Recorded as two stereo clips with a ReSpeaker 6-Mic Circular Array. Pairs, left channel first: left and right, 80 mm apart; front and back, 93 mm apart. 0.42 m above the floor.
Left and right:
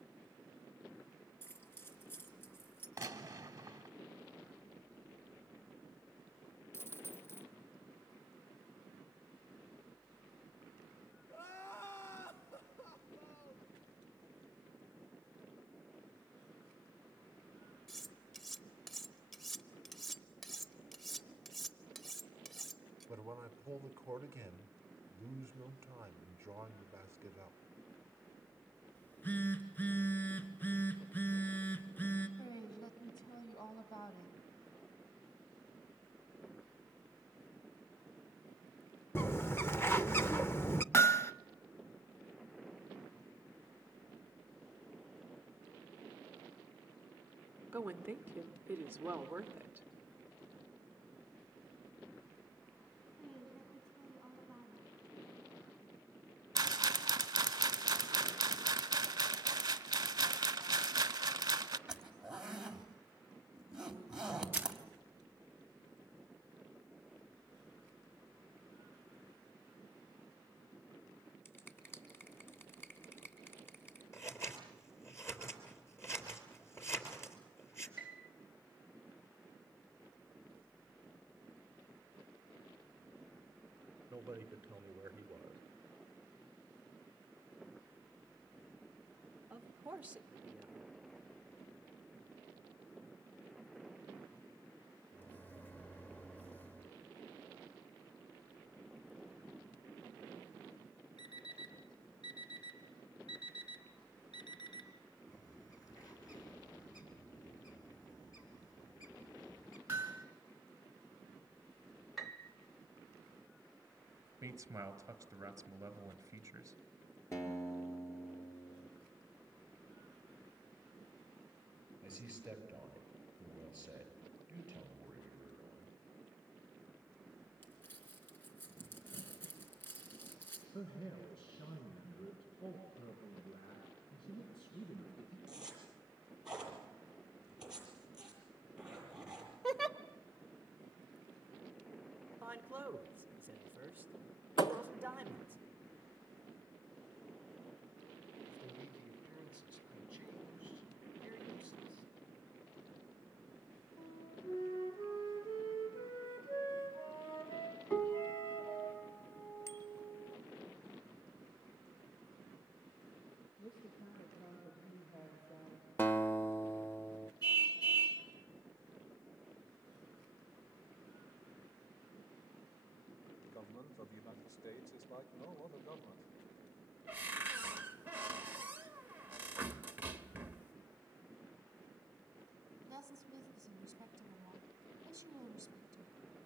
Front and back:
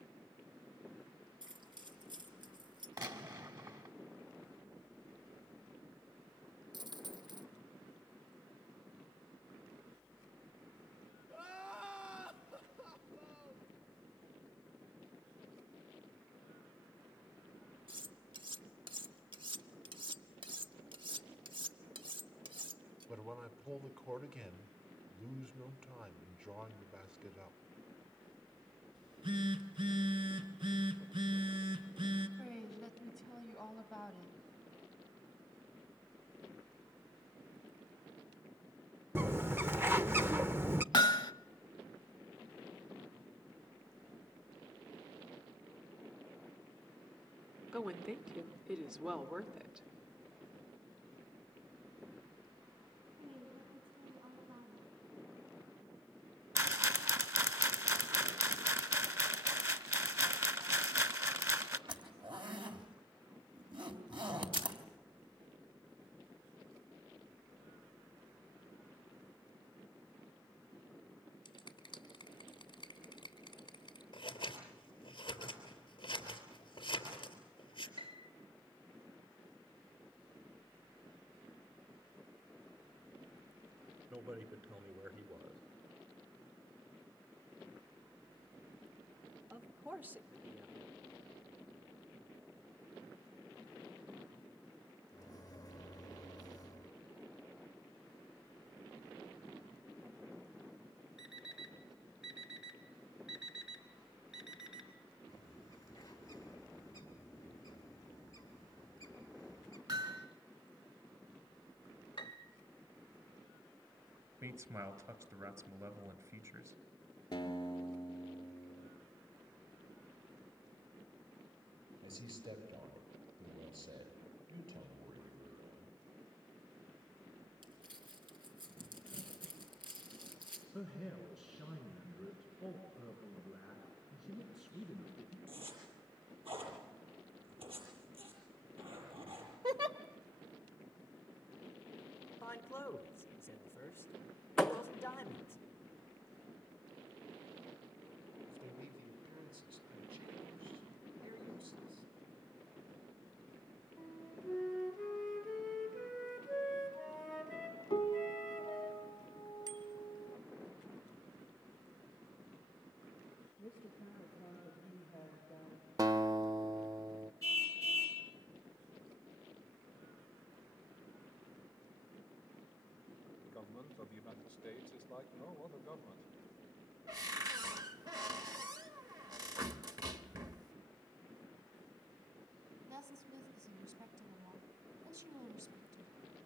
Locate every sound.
1.4 s keys jangling: 150° left, 3.5 m
3.0 s a gunshot: 135° right, 1.8 m
6.7 s a dropped coin: 150° left, 1.1 m
11.3 s crying: 110° left, 1.0 m
17.9 s cutlery clinking: straight behind, 0.8 m
23.1 s a man speaking: 105° right, 1.2 m
28.9 s a phone buzzing: 155° left, 2 m
32.4 s a woman speaking: 85° left, 3 m
39.1 s a bird: 130° left, 0.5 m
40.9 s hammering: 35° left, 0.6 m
47.7 s a woman speaking: 110° right, 0.8 m
53.2 s a woman speaking: 170° left, 4.5 m
56.5 s a rattle: 125° right, 1.5 m
61.9 s a zipper: 170° right, 3 m
64.5 s a camera shutter: 20° right, 0.7 m
71.5 s a finger snap: 30° left, 3 m
74.1 s scissors: 35° left, 3.5 m
78.0 s a piano: 165° right, 2 m
84.1 s a man speaking: 145° right, 1.7 m
89.5 s a man speaking: 135° right, 0.8 m
95.1 s a microwave: 30° left, 1.0 m
101.2 s an alarm clock: 95° left, 2.5 m
105.3 s a bird: 50° left, 4 m
109.9 s hammering: 150° right, 4 m
112.2 s a piano: straight ahead, 1.0 m
114.4 s a man speaking: 135° right, 3 m
117.3 s a guitar: 45° left, 3.5 m
122.0 s a man speaking: 160° right, 8.5 m
127.6 s crumpling: 155° left, 4 m
130.7 s a man speaking: 95° left, 4.5 m
135.5 s a zipper: 170° right, 7.5 m
139.6 s a giggle: 175° left, 1.5 m
142.4 s a man speaking: 40° right, 1.4 m
144.6 s a thud: 80° left, 1.5 m
148.4 s a man speaking: 160° right, 4 m
154.0 s a flute: 90° left, 4 m
157.9 s a piano: 25° left, 1.1 m
159.7 s a bicycle bell: 145° left, 2.5 m
163.6 s a woman speaking: 70° left, 8 m
166.0 s a guitar: 145° left, 0.6 m
167.4 s a car horn: 55° left, 3.5 m
173.4 s a man speaking: 70° left, 1.8 m
177.1 s a cupboard door: 150° right, 1.0 m
182.9 s a woman speaking: 135° right, 2.5 m